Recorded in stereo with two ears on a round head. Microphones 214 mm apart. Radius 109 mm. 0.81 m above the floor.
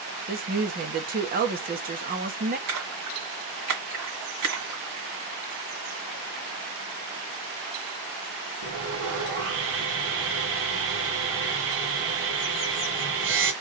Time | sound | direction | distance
0.3 | a woman speaking | 35° right (ahead or behind) | 1.1 m
2.7 | a splash | 80° right | 2 m
8.6 | sawing | 60° right (ahead or behind) | 2 m